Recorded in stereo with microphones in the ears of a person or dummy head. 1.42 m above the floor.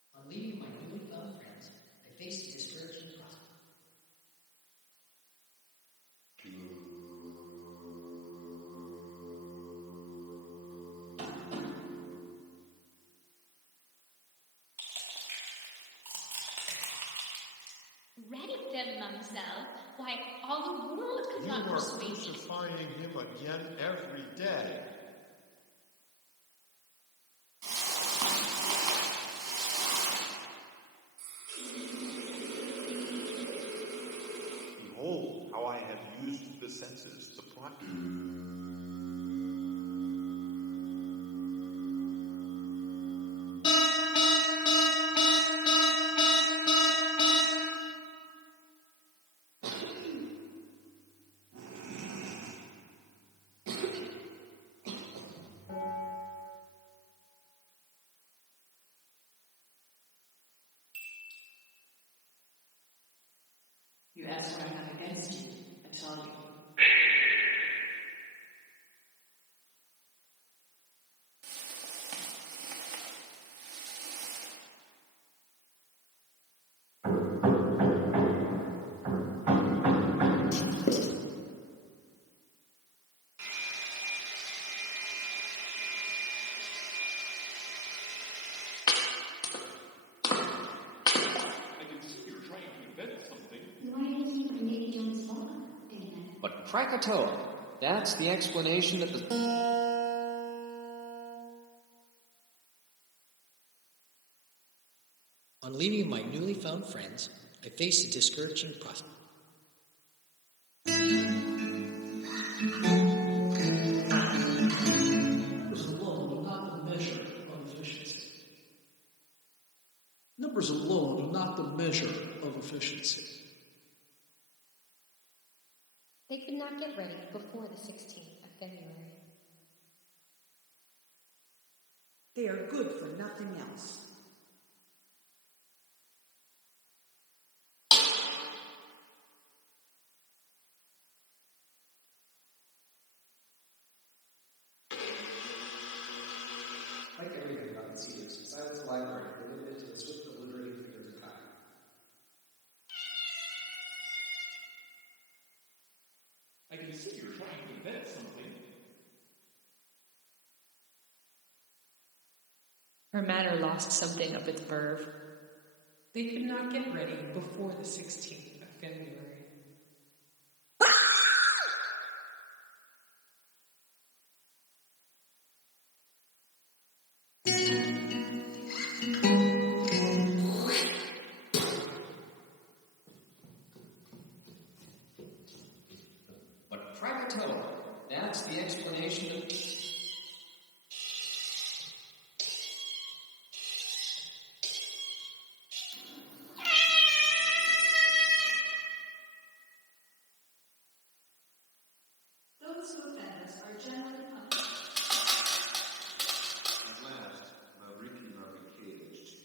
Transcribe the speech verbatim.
On leaving my newly found friends, I faced a discouraging prospect. Ready then, mademoiselle. Why, all the world could not persuade me. You are crucifying him again every day. Behold how I have used the senses to plot you. You asked what I have against you. I tell you. But Krakatoa, that's the explanation that the... On leaving my newly found friends, I faced a discouraging prospect. Numbers alone will not measure of efficiency. Numbers alone are not the measure of efficiency. They could not get ready before the sixteenth of February. They are good for nothing else. Like everything about the Cedars, Silence Library limited to the swift deliberating figure of time. I can see you're trying to invent something. Her manner lost something of its verve. They could not get ready before the sixteenth of February. Krakatoa, that's the explanation of... Those who offend us are generally punished. At last, Maverick and I were caged.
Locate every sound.
0.1 s a man speaking: 45° left (ahead or behind), 2.5 m
6.4 s singing: 30° right (ahead or behind), 2 m
11.2 s tapping: 35° right (ahead or behind), 2 m
14.8 s crushing: 10° right (ahead or behind), 2.0 m
18.2 s a woman speaking: 5° left (ahead or behind), 1.8 m
21.4 s a man speaking: 80° left, 0.7 m
27.6 s a whoosh: 35° right (ahead or behind), 3 m
31.2 s a running tap: 55° right (ahead or behind), 1.8 m
34.8 s a man speaking: 15° right (ahead or behind), 0.8 m
37.8 s singing: 40° right (ahead or behind), 4 m
43.6 s an alarm: 25° left (ahead or behind), 1.4 m
49.6 s a cough: 80° right, 1.0 m
55.7 s a bell: 50° left (ahead or behind), 3 m
60.9 s a chime: 10° right (ahead or behind), 1.9 m
64.2 s a woman speaking: 10° left (ahead or behind), 3 m
66.8 s breathing: 40° right (ahead or behind), 1.5 m
71.4 s a whoosh: 50° right (ahead or behind), 1.2 m
77.0 s hammering: 30° right (ahead or behind), 2 m
80.5 s writing: 40° left (ahead or behind), 1.1 m
83.4 s a hair dryer: 20° right (ahead or behind), 1.4 m
88.9 s chopping: 25° left (ahead or behind), 1.3 m
91.8 s a man speaking: 5° left (ahead or behind), 2 m
93.8 s a woman speaking: 65° right (ahead or behind), 4 m
96.4 s a man speaking: 25° right (ahead or behind), 0.8 m
99.3 s a guitar: 60° right (ahead or behind), 1.2 m
105.6 s a man speaking: 35° right (ahead or behind), 0.6 m
110.8 s a guitar: 60° right (ahead or behind), 2.5 m
115.5 s a man speaking: 40° right (ahead or behind), 2.5 m
120.4 s a man speaking: 60° left (ahead or behind), 0.8 m
126.3 s a woman speaking: 20° left (ahead or behind), 1.1 m
132.4 s a woman speaking: 75° right (ahead or behind), 0.8 m
137.9 s a snare drum: 30° left (ahead or behind), 2.5 m
144.9 s a blender: 70° left (ahead or behind), 0.8 m
147.2 s a man speaking: 5° left (ahead or behind), 3.5 m
152.9 s a cat meowing: 50° left (ahead or behind), 1.4 m
156.7 s a man speaking: 55° right (ahead or behind), 1.3 m
163.1 s a woman speaking: 45° right (ahead or behind), 0.6 m
166.1 s a woman speaking: 55° right (ahead or behind), 1.7 m
170.8 s a scream: 15° right (ahead or behind), 0.5 m
177.4 s a guitar: 50° left (ahead or behind), 1.2 m
180.4 s throat clearing: 60° left (ahead or behind), 2 m
183.1 s running footsteps: 10° right (ahead or behind), 3 m; by 186.4 s 40° left (ahead or behind), 4 m
186.7 s a man speaking: 50° left (ahead or behind), 2 m
189.5 s a squeak: 45° right (ahead or behind), 2.5 m
195.9 s a cat meowing: 5° left (ahead or behind), 1.5 m
202.6 s a woman speaking: 40° right (ahead or behind), 4 m
204.5 s a dropped coin: centre (ahead or behind), 1.8 m
206.8 s a man speaking: 30° right (ahead or behind), 2 m